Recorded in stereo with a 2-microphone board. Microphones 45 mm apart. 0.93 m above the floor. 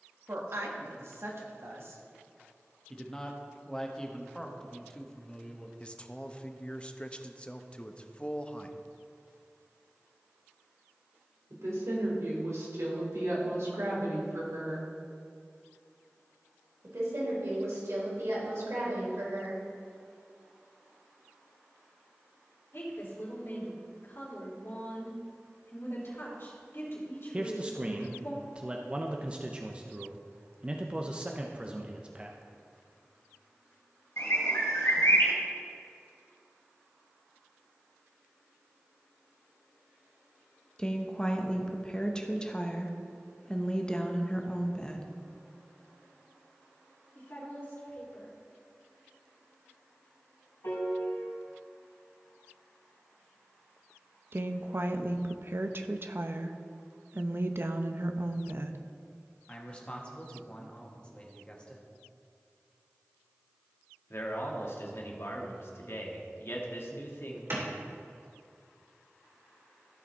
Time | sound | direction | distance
0.3 | a woman speaking | 60° right (ahead or behind) | 1.5 m
2.9 | a man speaking | 10° left (ahead or behind) | 1.1 m
5.8 | a man speaking | 20° left (ahead or behind) | 0.6 m
11.5 | a woman speaking | 80° right | 3 m
16.8 | a woman speaking | 65° right (ahead or behind) | 3.5 m
22.7 | a woman speaking | 55° left (ahead or behind) | 3 m
27.3 | a man speaking | 20° right (ahead or behind) | 0.6 m
34.2 | a bird | 70° left (ahead or behind) | 3 m
40.8 | a woman speaking | 15° left (ahead or behind) | 0.9 m
47.1 | a woman speaking | 55° left (ahead or behind) | 3 m
50.6 | a piano | 75° left (ahead or behind) | 2.5 m
54.3 | a woman speaking | 45° right (ahead or behind) | 0.7 m
59.5 | a man speaking | 20° left (ahead or behind) | 1.5 m
64.1 | a man speaking | 55° left (ahead or behind) | 1.4 m
67.5 | a clap | 55° right (ahead or behind) | 2.5 m